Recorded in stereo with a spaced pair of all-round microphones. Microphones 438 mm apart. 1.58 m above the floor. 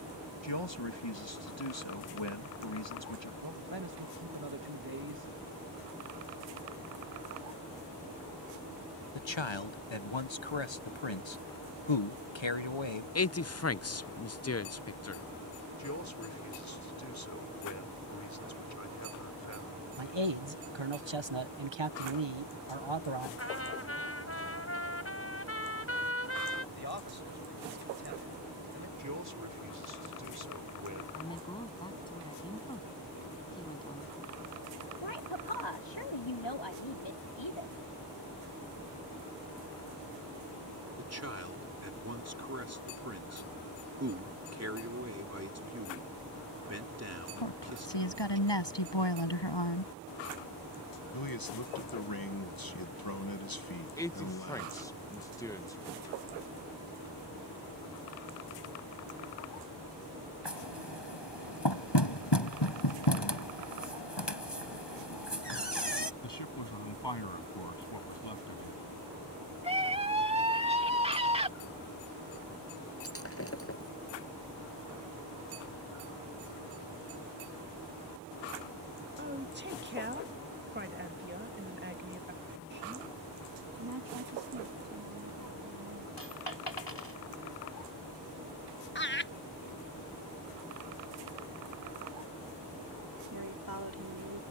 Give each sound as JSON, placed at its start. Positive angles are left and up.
{"t": 0.4, "sound": "a man speaking", "side_deg": 80}
{"t": 3.4, "sound": "a man speaking", "side_deg": -55}
{"t": 9.2, "sound": "a man speaking", "side_deg": 85}
{"t": 13.2, "sound": "a man speaking", "side_deg": 35}
{"t": 15.8, "sound": "a man speaking", "side_deg": 40}
{"t": 20.0, "sound": "a man speaking", "side_deg": -80}
{"t": 23.4, "sound": "a trumpet", "side_deg": 30}
{"t": 26.8, "sound": "a man speaking", "side_deg": 60}
{"t": 29.0, "sound": "a man speaking", "side_deg": -45}
{"t": 31.1, "sound": "a woman speaking", "side_deg": 10}
{"t": 35.0, "sound": "a woman speaking", "side_deg": 75}
{"t": 41.0, "sound": "a man speaking", "side_deg": -35}
{"t": 47.4, "sound": "a woman speaking", "side_deg": 70}
{"t": 51.1, "sound": "a man speaking", "side_deg": 50}
{"t": 54.0, "sound": "a man speaking", "side_deg": 5}
{"t": 60.5, "sound": "knocking", "side_deg": 70}
{"t": 66.2, "sound": "a man speaking", "side_deg": 65}
{"t": 69.6, "sound": "a scream", "side_deg": -15}
{"t": 73.0, "sound": "breaking glass", "side_deg": 30}
{"t": 79.2, "sound": "a woman speaking", "side_deg": -25}
{"t": 83.8, "sound": "a woman speaking", "side_deg": -50}
{"t": 86.2, "sound": "a dropped coin", "side_deg": 70}
{"t": 89.0, "sound": "laughter", "side_deg": 25}
{"t": 93.3, "sound": "a woman speaking", "side_deg": -50}